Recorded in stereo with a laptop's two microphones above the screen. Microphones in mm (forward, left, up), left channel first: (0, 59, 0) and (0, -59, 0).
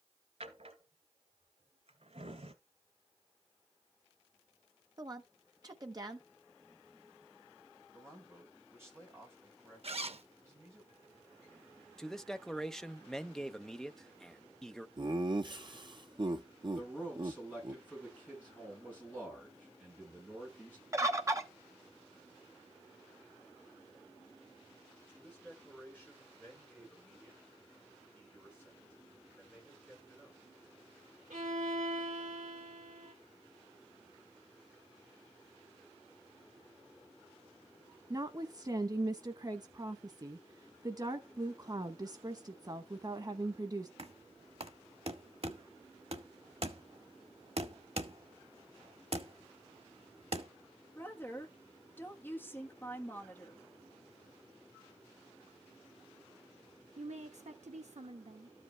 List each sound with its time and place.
0.4 s a drawer: 65° right (ahead or behind), 2 m
5.0 s a woman speaking: 35° right (ahead or behind), 0.9 m
7.9 s a man speaking: 20° right (ahead or behind), 5.5 m
9.8 s a zipper: 60° right (ahead or behind), 0.8 m
12.0 s a man speaking: 5° left (ahead or behind), 0.6 m
15.0 s laughter: 40° right (ahead or behind), 0.6 m
16.7 s a man speaking: 15° right (ahead or behind), 8 m
20.9 s a bird: 25° right (ahead or behind), 0.9 m
25.1 s a man speaking: 5° right (ahead or behind), 9 m
31.3 s a violin: 85° right, 2 m
38.1 s a woman speaking: 35° right (ahead or behind), 0.8 m
44.0 s knocking: 55° right (ahead or behind), 1.1 m
51.0 s a woman speaking: 15° left (ahead or behind), 1.6 m
57.0 s a woman speaking: 75° right (ahead or behind), 0.9 m